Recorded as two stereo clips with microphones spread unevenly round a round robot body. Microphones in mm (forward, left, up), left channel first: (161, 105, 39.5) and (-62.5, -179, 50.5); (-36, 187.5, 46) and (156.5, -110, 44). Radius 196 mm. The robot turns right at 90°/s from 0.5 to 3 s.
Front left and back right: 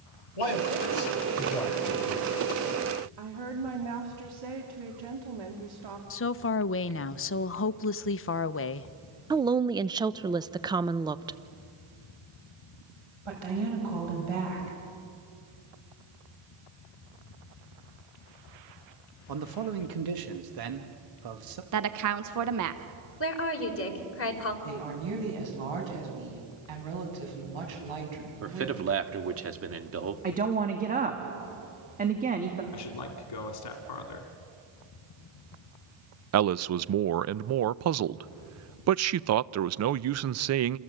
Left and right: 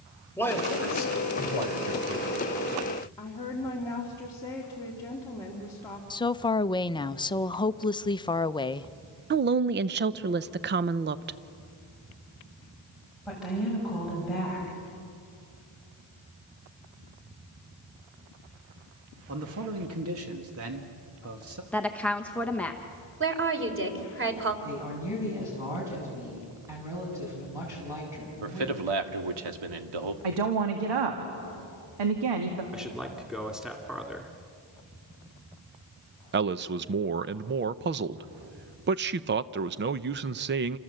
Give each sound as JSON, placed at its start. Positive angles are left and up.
{"t": 0.4, "sound": "a man speaking", "azimuth_deg": 40, "distance_m": 5.0}
{"t": 3.2, "sound": "a woman speaking", "azimuth_deg": -155, "distance_m": 2.5}
{"t": 6.1, "sound": "a woman speaking", "azimuth_deg": 55, "distance_m": 0.7}
{"t": 9.3, "sound": "a woman speaking", "azimuth_deg": -55, "distance_m": 0.6}
{"t": 13.2, "sound": "a woman speaking", "azimuth_deg": -145, "distance_m": 6.0}
{"t": 19.3, "sound": "a man speaking", "azimuth_deg": -105, "distance_m": 1.6}
{"t": 21.7, "sound": "a woman speaking", "azimuth_deg": -150, "distance_m": 0.9}
{"t": 23.2, "sound": "a woman speaking", "azimuth_deg": 0, "distance_m": 4.0}
{"t": 24.6, "sound": "a woman speaking", "azimuth_deg": -140, "distance_m": 7.5}
{"t": 28.4, "sound": "a man speaking", "azimuth_deg": -75, "distance_m": 2.0}
{"t": 30.2, "sound": "a woman speaking", "azimuth_deg": -60, "distance_m": 1.9}
{"t": 32.7, "sound": "a man speaking", "azimuth_deg": 30, "distance_m": 2.0}
{"t": 36.3, "sound": "a man speaking", "azimuth_deg": -100, "distance_m": 0.6}